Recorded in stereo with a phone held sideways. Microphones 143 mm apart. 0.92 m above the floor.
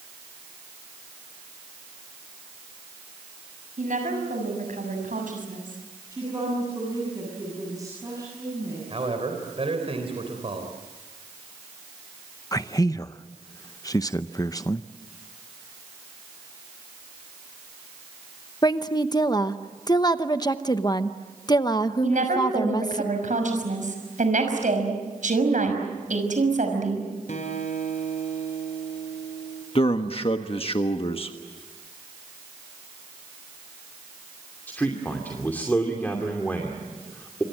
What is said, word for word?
He never fully recovered consciousness. However, better things were to follow. I hate her, she said fiercely. Bring to me Dilla, Dilla the rejected one, Dilla whom your father must have recovered consciousness. And next day, June ninth, eighteen seventy. Durham shrugged his shoulders. Street fighting was slowly gathering weight.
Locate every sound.
3.8 s a woman speaking: 65° right (ahead or behind), 6.5 m; by 5.8 s 70° right (ahead or behind), 7.5 m
6.1 s a woman speaking: 25° right (ahead or behind), 7 m
8.9 s a man speaking: 40° right (ahead or behind), 3.5 m
12.5 s a man speaking: 25° left (ahead or behind), 0.6 m
18.6 s a woman speaking: 30° left (ahead or behind), 1.0 m
22.0 s a woman speaking: 60° right (ahead or behind), 5.5 m
27.3 s a guitar: 55° left (ahead or behind), 3.5 m
29.8 s a man speaking: 40° left (ahead or behind), 1.3 m
34.7 s a man speaking: 10° left (ahead or behind), 2.5 m